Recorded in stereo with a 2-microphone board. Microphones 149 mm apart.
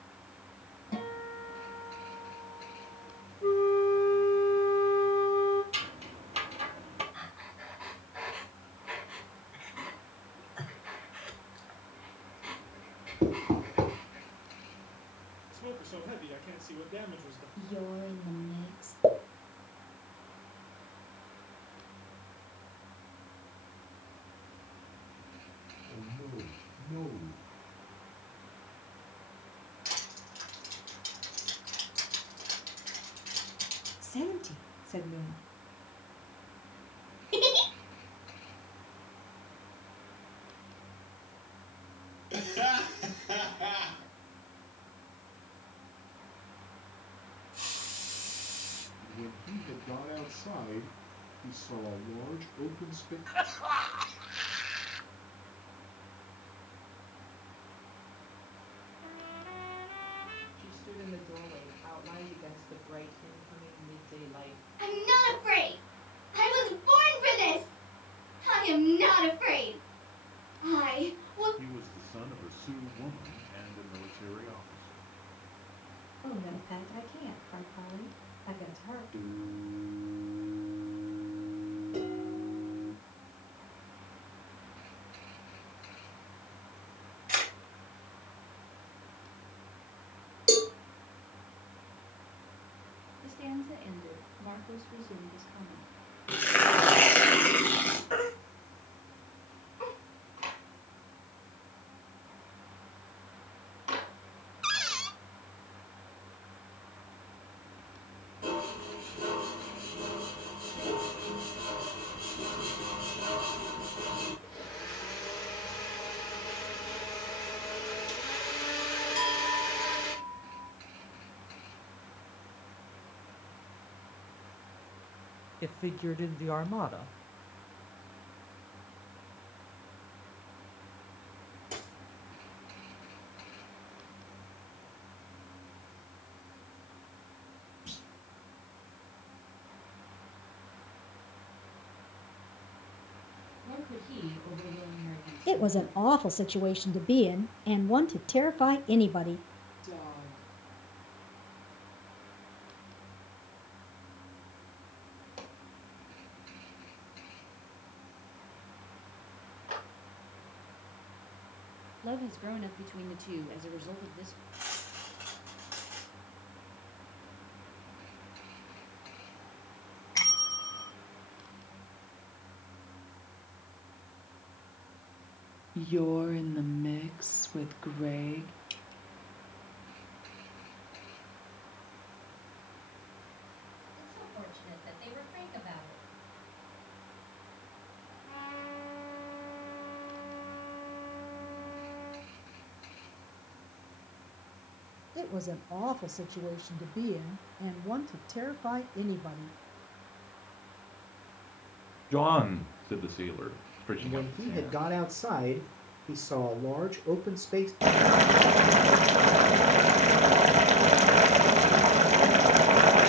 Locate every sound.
0.9 s a guitar: 75° left (ahead or behind), 3 m
3.4 s a flute: 70° left (ahead or behind), 2 m
5.7 s scissors: 45° right (ahead or behind), 1.4 m
7.1 s breathing: 5° right (ahead or behind), 2 m
13.2 s knocking: 55° right (ahead or behind), 1.2 m
15.5 s a man speaking: 70° right (ahead or behind), 2 m
17.6 s a woman speaking: 35° left (ahead or behind), 1.5 m
19.0 s a pop: 25° right (ahead or behind), 1.1 m
25.8 s a man speaking: 65° right (ahead or behind), 5 m
29.9 s crushing: 70° right (ahead or behind), 6.5 m
34.0 s a woman speaking: 50° left (ahead or behind), 1.1 m
37.3 s a giggle: 60° right (ahead or behind), 2 m
42.3 s laughter: 50° right (ahead or behind), 2.5 m
47.5 s a hiss: 70° right (ahead or behind), 5.5 m
49.0 s a man speaking: 70° left (ahead or behind), 3.5 m
53.3 s a cough: centre (ahead or behind), 1.0 m
59.0 s a trumpet: 50° right (ahead or behind), 1.4 m
60.6 s a woman speaking: 15° right (ahead or behind), 3 m
64.8 s a shout: 80° right, 6.5 m
71.6 s a man speaking: 15° right (ahead or behind), 1.5 m
76.2 s a woman speaking: 55° left (ahead or behind), 4 m
79.1 s singing: 65° right (ahead or behind), 1.7 m
81.9 s dishes clattering: 50° right (ahead or behind), 5.5 m
87.3 s a camera shutter: 70° right (ahead or behind), 2.5 m
90.5 s a cowbell: 75° right (ahead or behind), 2 m
93.2 s a woman speaking: 65° right (ahead or behind), 2.5 m
96.3 s tearing paper: 15° left (ahead or behind), 1.7 m
98.1 s a baby crying: 55° left (ahead or behind), 2.5 m
100.4 s a clap: 55° right (ahead or behind), 4.5 m
104.6 s a cupboard door: 5° right (ahead or behind), 0.6 m
108.4 s dishes clattering: 80° right, 7 m
114.4 s a blender: 30° left (ahead or behind), 3 m
119.2 s a clink: 75° right (ahead or behind), 5.5 m
125.6 s a man speaking: 20° left (ahead or behind), 0.6 m
131.7 s a dropped coin: 70° right (ahead or behind), 6.5 m
137.9 s a clunk: 55° right (ahead or behind), 2.5 m
143.7 s a woman speaking: 70° right (ahead or behind), 5.5 m
145.5 s a woman speaking: 40° left (ahead or behind), 0.5 m
149.8 s a woman speaking: 75° left (ahead or behind), 4 m
155.4 s a pop: 65° right (ahead or behind), 2.5 m
159.7 s a clap: 65° right (ahead or behind), 6.5 m
162.0 s a woman speaking: 65° right (ahead or behind), 1.1 m
164.5 s cutlery clinking: 15° right (ahead or behind), 3 m
170.2 s a bell: 25° left (ahead or behind), 0.5 m
175.8 s a woman speaking: 10° left (ahead or behind), 0.9 m
178.7 s dripping: 30° left (ahead or behind), 0.6 m
184.0 s a woman speaking: 80° right, 5 m
188.3 s a trumpet: 65° left (ahead or behind), 4.5 m
195.2 s a woman speaking: 25° right (ahead or behind), 0.8 m
202.1 s a man speaking: 15° left (ahead or behind), 1.1 m
204.0 s a man speaking: 25° right (ahead or behind), 1.2 m
207.8 s boiling: 50° right (ahead or behind), 0.8 m